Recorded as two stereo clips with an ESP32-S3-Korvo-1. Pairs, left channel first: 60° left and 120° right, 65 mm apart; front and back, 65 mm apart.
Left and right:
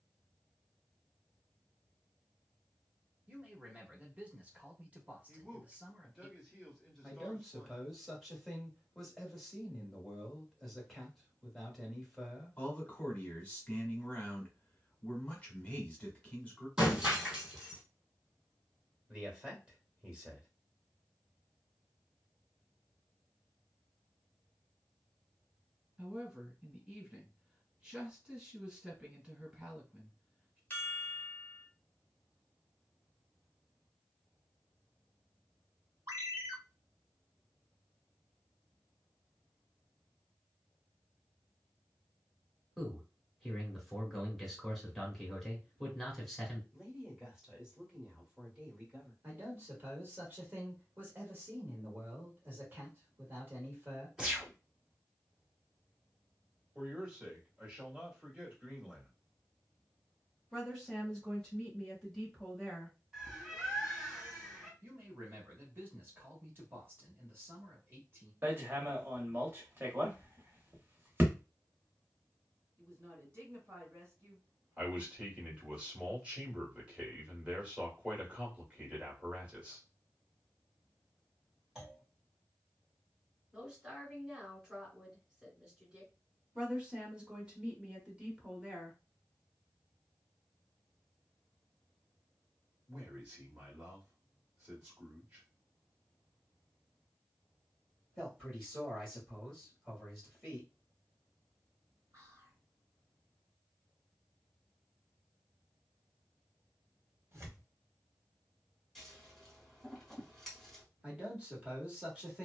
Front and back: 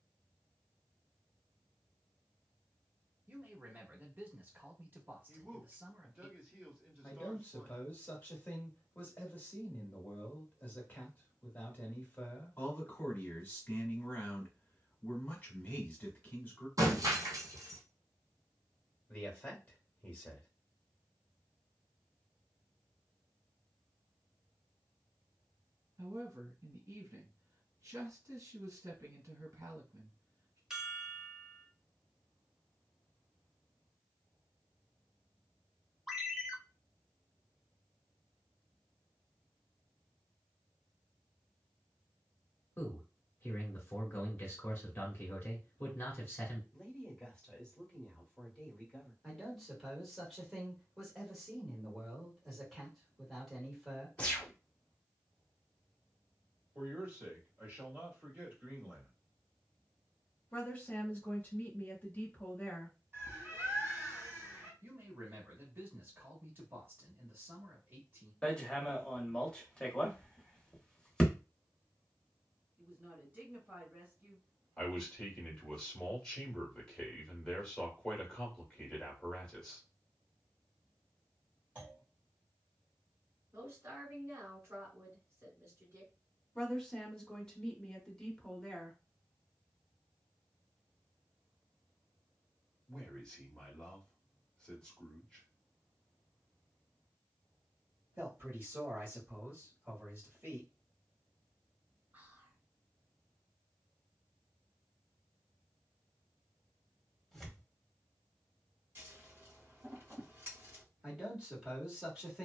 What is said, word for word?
You may remember that business called me to Boston in the summer of... Dug his heels into I don't suppose such a thing was ever seen in the world as a cat without any fur. All the courtiers standing round were much amazed at the king's group. The effect, he said. However, in the evening, just as she was stepping into her palanquin, who, hearing the foregoing discourse of Don Quixote, would not have set him... Lady Augusta is looking out for a daily governor. I don't suppose such a thing was ever seen in the world as a cat without any fur. For your sake, I shall not forget Greenland. Brother Sam is going to meet me at the depot there. You may remember that business called me to Boston in the summer of eighteen... Sledgehammer on mulch. Take one. It was not a dignified rescue. I was taken into a small chamber of the cave and there saw quite a complicated apparatus. No starving now, Trotwood, said Mister Dick. Brother Sam is going to meet me at the depot there. Where is he, my love? Said Scrooge. Felt pretty sore, I suppose, over his defeat. I don't suppose such a thing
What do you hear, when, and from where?
3.3 s a man speaking: 165° right, 1.0 m
5.3 s a man speaking: 150° left, 1.6 m
7.0 s a man speaking: 30° right, 1.1 m
12.6 s a man speaking: 10° left, 1.1 m
16.8 s breaking glass: 165° left, 1.3 m
19.1 s a man speaking: 55° right, 1.2 m
26.0 s a woman speaking: 170° left, 1.6 m
30.7 s a chime: 105° left, 0.7 m
36.1 s a ringtone: 90° right, 1.0 m
42.8 s a man speaking: 25° right, 1.2 m
46.7 s a woman speaking: 60° right, 1.3 m
49.2 s a man speaking: 95° right, 1.2 m
54.2 s a gunshot: 55° right, 0.9 m
56.8 s a man speaking: 165° right, 1.6 m
60.5 s a woman speaking: 15° right, 1.1 m
63.1 s a bird: 170° left, 1.8 m
64.8 s a man speaking: 150° right, 1.2 m
68.4 s hammering: 75° right, 0.7 m
72.8 s a woman speaking: 135° right, 1.9 m
74.8 s a man speaking: 70° right, 1.3 m
81.8 s a clunk: 165° left, 1.5 m
83.5 s a woman speaking: 160° left, 1.5 m
86.5 s a woman speaking: 70° right, 1.0 m
92.9 s a man speaking: 65° right, 1.0 m
98.2 s a man speaking: 165° left, 1.4 m
102.1 s whispering: 130° right, 2.0 m
107.3 s tearing paper: 85° right, 0.8 m
109.0 s scissors: 150° left, 1.2 m
111.0 s a man speaking: 130° right, 1.4 m